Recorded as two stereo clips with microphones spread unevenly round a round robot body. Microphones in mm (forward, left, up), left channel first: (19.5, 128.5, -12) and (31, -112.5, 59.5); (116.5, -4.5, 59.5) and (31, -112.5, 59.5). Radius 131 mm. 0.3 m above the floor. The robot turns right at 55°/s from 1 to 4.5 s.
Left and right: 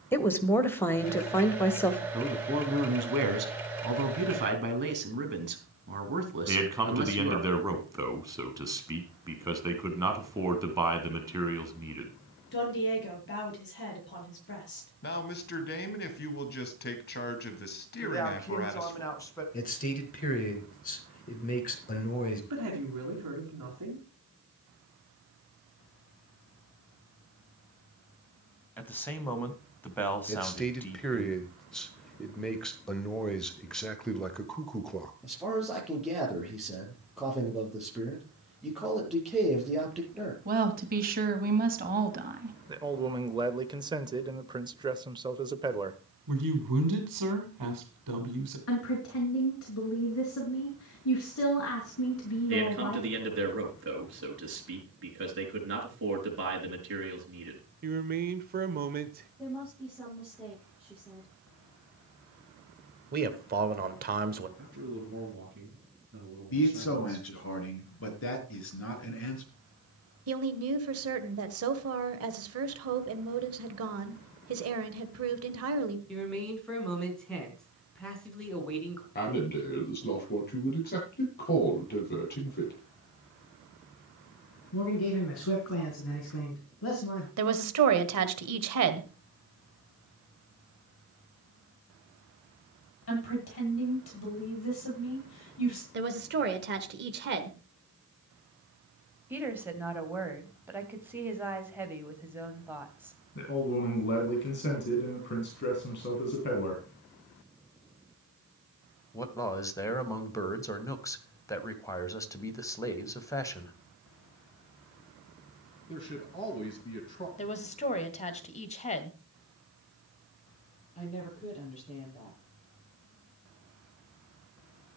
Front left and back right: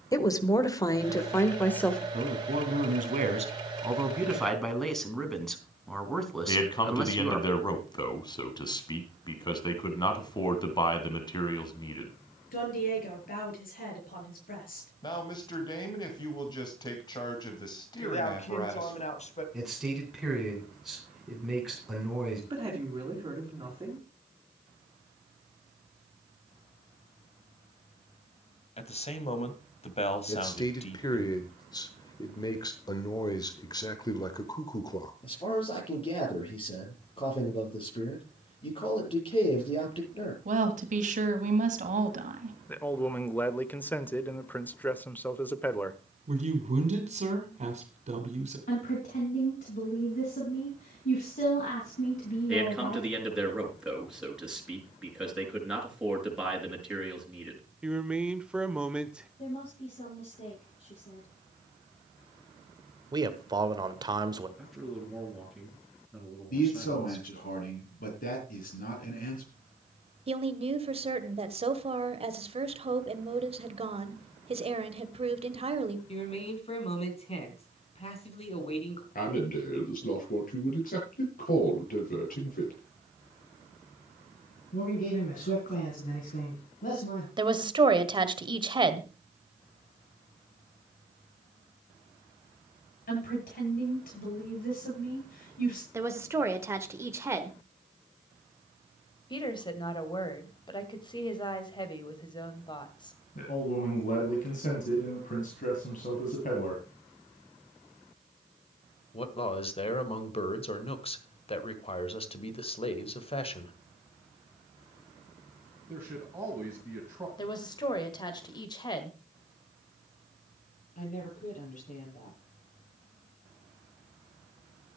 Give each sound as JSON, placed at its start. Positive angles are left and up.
{"t": 0.1, "sound": "a woman speaking", "azimuth_deg": 70, "distance_m": 1.4}
{"t": 2.1, "sound": "a man speaking", "azimuth_deg": -165, "distance_m": 3.5}
{"t": 6.5, "sound": "a man speaking", "azimuth_deg": -5, "distance_m": 2.5}
{"t": 12.5, "sound": "a woman speaking", "azimuth_deg": 55, "distance_m": 7.0}
{"t": 15.0, "sound": "a man speaking", "azimuth_deg": 110, "distance_m": 2.0}
{"t": 18.0, "sound": "a man speaking", "azimuth_deg": 25, "distance_m": 2.0}
{"t": 19.5, "sound": "a man speaking", "azimuth_deg": 145, "distance_m": 3.0}
{"t": 22.5, "sound": "a woman speaking", "azimuth_deg": -65, "distance_m": 4.0}
{"t": 28.8, "sound": "a man speaking", "azimuth_deg": 20, "distance_m": 2.0}
{"t": 30.3, "sound": "a man speaking", "azimuth_deg": 40, "distance_m": 1.2}
{"t": 35.2, "sound": "a man speaking", "azimuth_deg": 5, "distance_m": 7.0}
{"t": 40.5, "sound": "a woman speaking", "azimuth_deg": -150, "distance_m": 2.0}
{"t": 42.7, "sound": "a man speaking", "azimuth_deg": 0, "distance_m": 1.0}
{"t": 46.3, "sound": "a man speaking", "azimuth_deg": -100, "distance_m": 2.5}
{"t": 48.7, "sound": "a woman speaking", "azimuth_deg": 80, "distance_m": 4.5}
{"t": 52.5, "sound": "a man speaking", "azimuth_deg": -45, "distance_m": 6.5}
{"t": 57.8, "sound": "a man speaking", "azimuth_deg": -55, "distance_m": 0.9}
{"t": 59.4, "sound": "a woman speaking", "azimuth_deg": 10, "distance_m": 9.5}
{"t": 63.1, "sound": "a man speaking", "azimuth_deg": -135, "distance_m": 1.4}
{"t": 64.6, "sound": "a man speaking", "azimuth_deg": -40, "distance_m": 6.0}
{"t": 66.5, "sound": "a man speaking", "azimuth_deg": 70, "distance_m": 4.0}
{"t": 70.3, "sound": "a woman speaking", "azimuth_deg": -110, "distance_m": 1.7}
{"t": 76.1, "sound": "a man speaking", "azimuth_deg": 10, "distance_m": 4.5}
{"t": 79.2, "sound": "a man speaking", "azimuth_deg": 45, "distance_m": 8.5}
{"t": 84.7, "sound": "a man speaking", "azimuth_deg": 75, "distance_m": 4.0}
{"t": 87.4, "sound": "a woman speaking", "azimuth_deg": -85, "distance_m": 1.8}
{"t": 93.1, "sound": "a woman speaking", "azimuth_deg": 65, "distance_m": 10.0}
{"t": 95.9, "sound": "a woman speaking", "azimuth_deg": -90, "distance_m": 1.4}
{"t": 99.3, "sound": "a woman speaking", "azimuth_deg": 5, "distance_m": 2.5}
{"t": 103.3, "sound": "a man speaking", "azimuth_deg": 65, "distance_m": 2.5}
{"t": 109.1, "sound": "a man speaking", "azimuth_deg": 40, "distance_m": 1.7}
{"t": 115.9, "sound": "a man speaking", "azimuth_deg": 155, "distance_m": 2.5}
{"t": 117.4, "sound": "a woman speaking", "azimuth_deg": 95, "distance_m": 1.6}
{"t": 121.0, "sound": "a woman speaking", "azimuth_deg": 30, "distance_m": 9.0}